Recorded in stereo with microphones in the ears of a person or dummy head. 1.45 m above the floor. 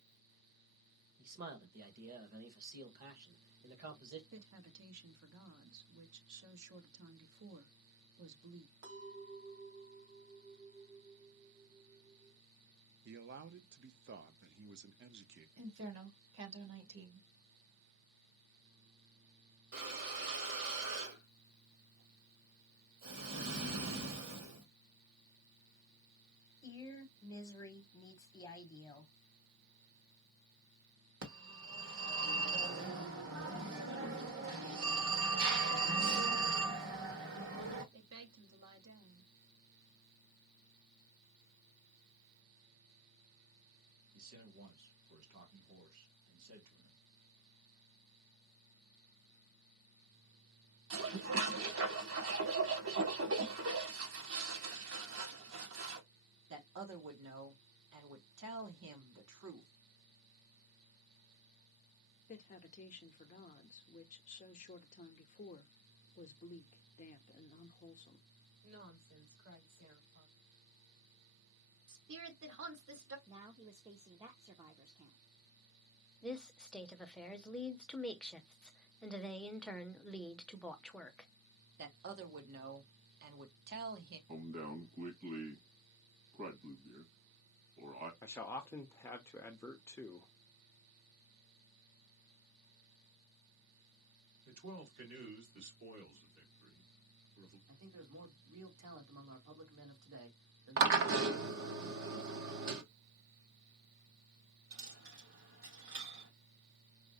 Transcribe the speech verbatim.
He smiled at the idea of any facile passion in the composition. Fit habitation for gods, which so short a time before was bleak. He allowed it to be thought that he was an educated. Inferno, Canto nineteen. Here, misery meets the ideal. They begged him to lie down. He sent once for his talking horse and said to him, that other would know and would tell him the truth. Fit habitation for gods, which so short a time before was bleak, damp, and unwholesome. Nonsense, cried Seraph. Spirit that haunts this dark. Now he was facing that survivor's camp. This state of affairs leads to makeshifts, and they in turn lead to botch work. That other would know and would tell him. Come down quickly, cried Bluebeard, or I... I shall often have to advert too. The twelve canoes, the spoils of victory. I think there's more real talent among our public men of today than...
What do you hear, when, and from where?
1.2 s a man speaking: 50° right (ahead or behind), 1.1 m
4.3 s a woman speaking: 70° right (ahead or behind), 1.0 m
8.8 s a clink: 70° right (ahead or behind), 2.0 m
13.1 s a man speaking: 55° right (ahead or behind), 0.6 m
15.6 s a woman speaking: 65° right (ahead or behind), 1.6 m
19.7 s breathing: 60° right (ahead or behind), 1.6 m
26.6 s a woman speaking: 20° left (ahead or behind), 0.9 m
31.2 s a phone ringing: 70° right (ahead or behind), 1.5 m
37.9 s a woman speaking: 75° right (ahead or behind), 1.2 m
44.1 s a man speaking: 70° right (ahead or behind), 2.5 m
50.9 s dishes clattering: 75° right (ahead or behind), 1.7 m
56.5 s a woman speaking: 70° right (ahead or behind), 0.8 m
62.3 s a woman speaking: 35° left (ahead or behind), 0.6 m
68.6 s a woman speaking: 80° right, 2.5 m
71.9 s a woman speaking: 70° right (ahead or behind), 1.6 m
73.3 s a woman speaking: 25° right (ahead or behind), 0.5 m
76.2 s a woman speaking: 5° left (ahead or behind), 0.6 m
81.8 s a woman speaking: 55° right (ahead or behind), 0.8 m
84.3 s a man speaking: 45° right (ahead or behind), 1.4 m
88.2 s a man speaking: 10° left (ahead or behind), 0.6 m
94.5 s a man speaking: 85° right, 3 m
97.7 s a man speaking: 80° right, 1.5 m
100.8 s a drill: 55° right (ahead or behind), 1.0 m
104.7 s a dropped coin: 75° right (ahead or behind), 2.5 m